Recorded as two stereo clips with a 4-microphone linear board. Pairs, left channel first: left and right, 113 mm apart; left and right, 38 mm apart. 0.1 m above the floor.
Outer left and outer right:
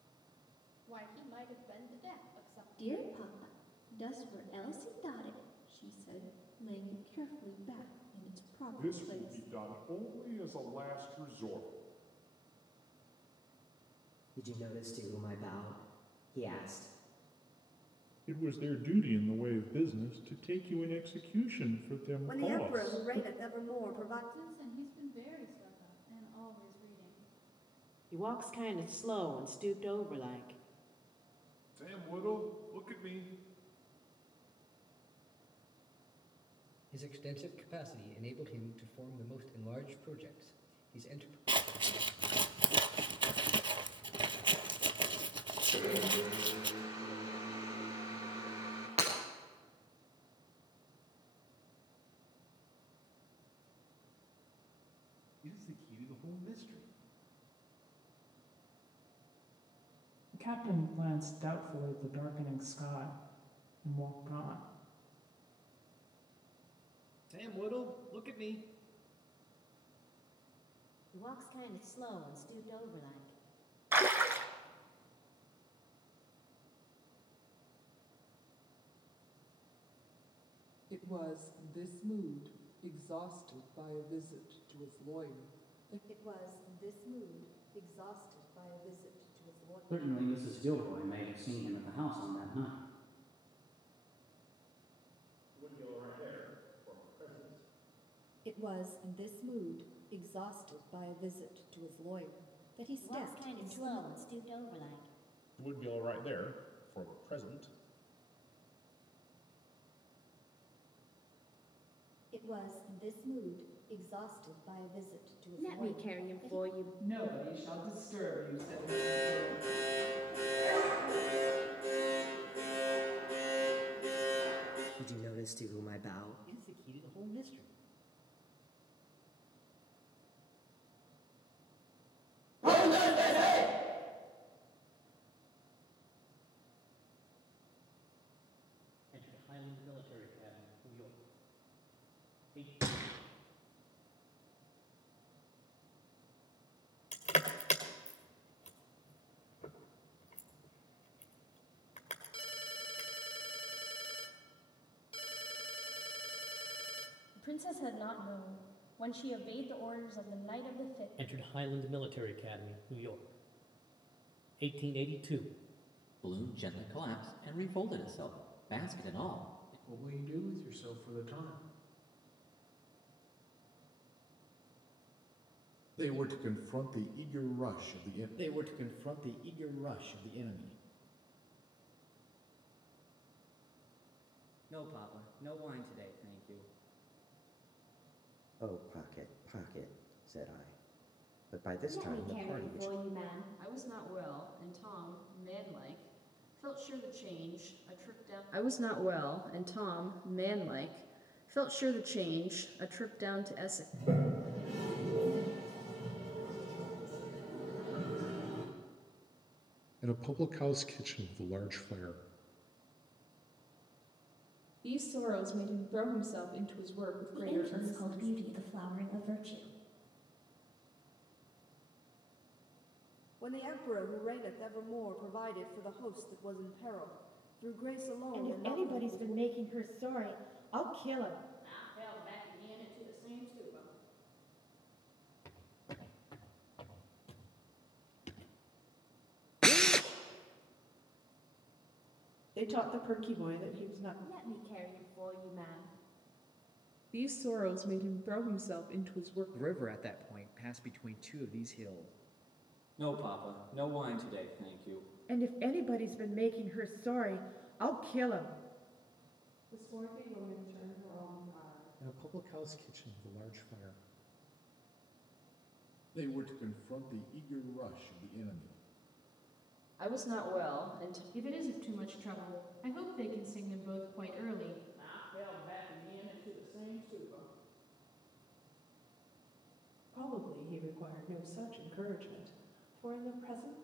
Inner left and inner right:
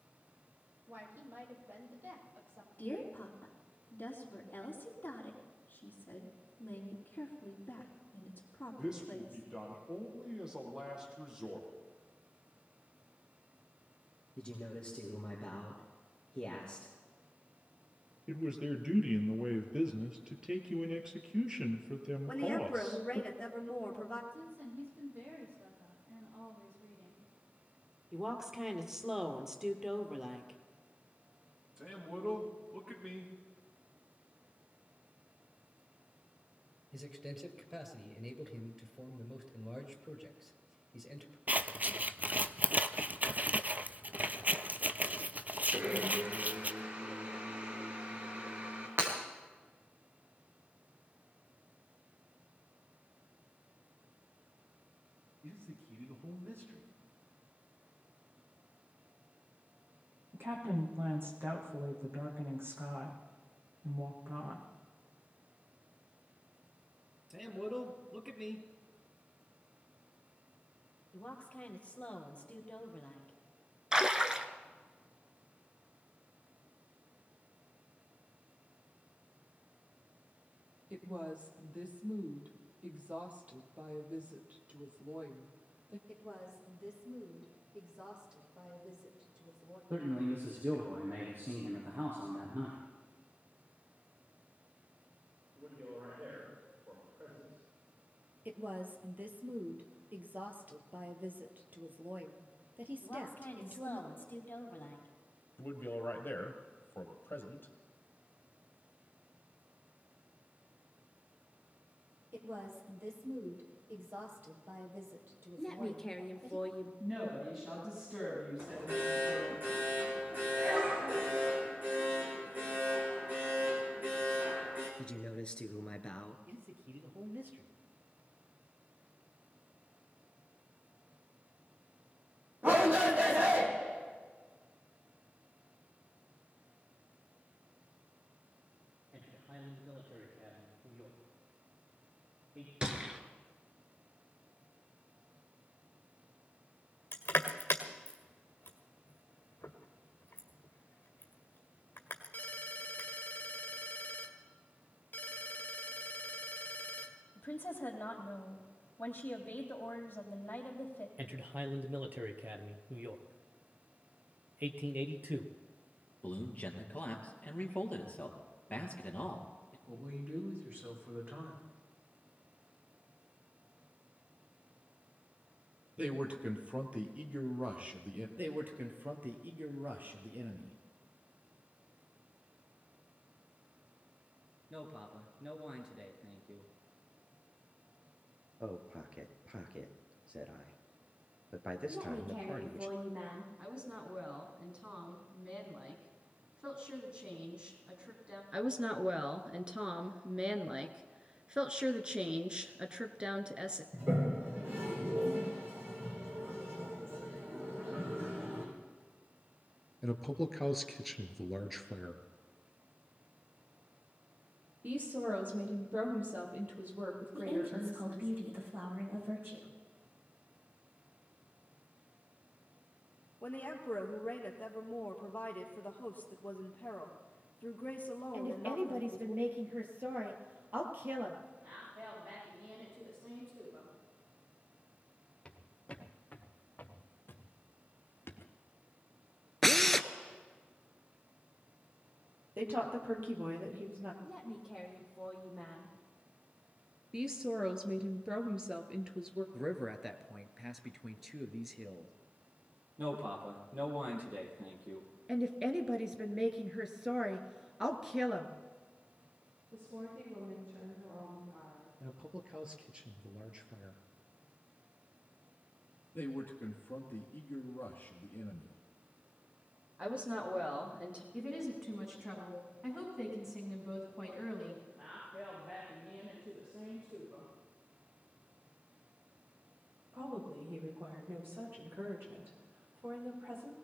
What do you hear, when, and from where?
0.9 s a woman speaking: 65° right (ahead or behind), 4 m
2.8 s a woman speaking: 50° left (ahead or behind), 3.5 m
8.8 s a man speaking: 20° right (ahead or behind), 4.5 m
14.4 s a man speaking: 15° left (ahead or behind), 3.5 m
18.3 s a man speaking: 20° right (ahead or behind), 2.5 m
22.3 s a woman speaking: 20° left (ahead or behind), 1.8 m
24.3 s a woman speaking: 70° right (ahead or behind), 4.5 m
28.1 s a woman speaking: 10° right (ahead or behind), 2 m
31.8 s a man speaking: 20° right (ahead or behind), 6.5 m
36.9 s a man speaking: 10° right (ahead or behind), 2.5 m
41.5 s scissors: 45° right (ahead or behind), 0.5 m
45.7 s a blender: 35° right (ahead or behind), 5.5 m
49.0 s breaking glass: 65° right (ahead or behind), 5 m
55.4 s a man speaking: 70° right (ahead or behind), 4 m
60.3 s a woman speaking: 75° right (ahead or behind), 4.5 m
67.3 s a man speaking: 5° right (ahead or behind), 2.5 m
71.1 s a woman speaking: 30° left (ahead or behind), 3 m
73.9 s a splash: 20° right (ahead or behind), 1.1 m
80.9 s a woman speaking: 40° right (ahead or behind), 2.5 m
86.1 s a woman speaking: 25° right (ahead or behind), 5.5 m
89.9 s a man speaking: 70° right (ahead or behind), 4 m
95.5 s a man speaking: 50° right (ahead or behind), 8 m
98.5 s a woman speaking: 50° right (ahead or behind), 2.0 m
103.0 s a woman speaking: 60° left (ahead or behind), 3.5 m
105.6 s a man speaking: 60° left (ahead or behind), 2.5 m
112.3 s a woman speaking: 65° right (ahead or behind), 4 m
115.6 s a woman speaking: 10° left (ahead or behind), 1.9 m
117.0 s a woman speaking: 20° right (ahead or behind), 9 m
118.6 s an alarm: 55° right (ahead or behind), 4.5 m
125.0 s a man speaking: 25° left (ahead or behind), 1.2 m
126.5 s a man speaking: 55° right (ahead or behind), 2 m
132.6 s a shout: 55° right (ahead or behind), 4.5 m
139.1 s a man speaking: 50° right (ahead or behind), 4 m
142.8 s a gunshot: 25° right (ahead or behind), 1.6 m
147.1 s crushing: 85° left, 2.0 m
152.3 s a ringtone: 50° left (ahead or behind), 1.7 m
157.3 s a woman speaking: 50° left (ahead or behind), 3.5 m
161.2 s a man speaking: 50° right (ahead or behind), 1.7 m
166.2 s a man speaking: 35° left (ahead or behind), 2.5 m
169.9 s a man speaking: 55° right (ahead or behind), 5 m
176.0 s a man speaking: 35° right (ahead or behind), 2.5 m
178.4 s a man speaking: 55° right (ahead or behind), 1.9 m
184.7 s a man speaking: 20° right (ahead or behind), 1.8 m
188.6 s a man speaking: 30° right (ahead or behind), 1.5 m
191.9 s a woman speaking: 65° right (ahead or behind), 7.5 m
193.6 s a woman speaking: 30° right (ahead or behind), 4.5 m
198.5 s a woman speaking: 25° right (ahead or behind), 1.1 m
203.9 s a toilet flushing: 75° right (ahead or behind), 6 m
210.0 s a man speaking: centre (ahead or behind), 1.4 m
214.8 s a woman speaking: 50° right (ahead or behind), 3.5 m
217.3 s a woman speaking: 70° right (ahead or behind), 7 m
223.4 s a woman speaking: 40° left (ahead or behind), 2.5 m
228.3 s a woman speaking: 55° right (ahead or behind), 2.5 m
231.6 s a woman speaking: 75° right (ahead or behind), 9 m
235.4 s footsteps: 25° left (ahead or behind), 2 m; by 238.5 s 80° left, 1.8 m
239.6 s a drill: 5° left (ahead or behind), 0.6 m
242.6 s a woman speaking: 55° right (ahead or behind), 3.5 m
244.2 s a woman speaking: 20° right (ahead or behind), 4.5 m
247.1 s a woman speaking: 20° right (ahead or behind), 1.7 m
249.5 s a man speaking: 5° right (ahead or behind), 1.3 m
253.0 s a man speaking: 45° right (ahead or behind), 4.5 m
255.3 s a woman speaking: 15° right (ahead or behind), 1.5 m
259.7 s a woman speaking: 60° right (ahead or behind), 6 m
262.0 s a man speaking: 25° right (ahead or behind), 1.8 m
266.1 s a man speaking: 50° left (ahead or behind), 2.0 m
270.0 s a woman speaking: 30° right (ahead or behind), 4 m
271.3 s a woman speaking: 10° right (ahead or behind), 7 m
274.9 s a woman speaking: 35° right (ahead or behind), 6.5 m
280.1 s a woman speaking: 75° right (ahead or behind), 6 m